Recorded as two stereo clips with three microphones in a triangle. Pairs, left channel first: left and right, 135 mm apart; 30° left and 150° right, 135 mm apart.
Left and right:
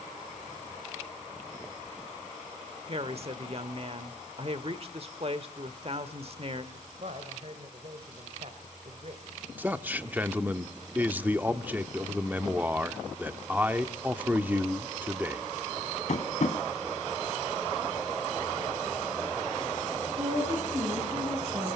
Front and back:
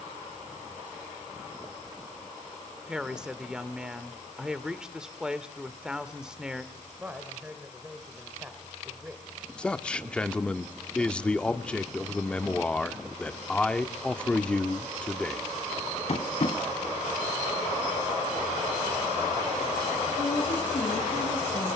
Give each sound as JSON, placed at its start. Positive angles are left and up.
{"t": 2.9, "sound": "a woman speaking", "azimuth_deg": -65, "distance_m": 1.3}
{"t": 6.7, "sound": "a man speaking", "azimuth_deg": -70, "distance_m": 1.9}
{"t": 9.6, "sound": "a man speaking", "azimuth_deg": -35, "distance_m": 0.7}
{"t": 16.1, "sound": "tapping", "azimuth_deg": 65, "distance_m": 1.9}
{"t": 20.2, "sound": "a woman speaking", "azimuth_deg": -20, "distance_m": 4.5}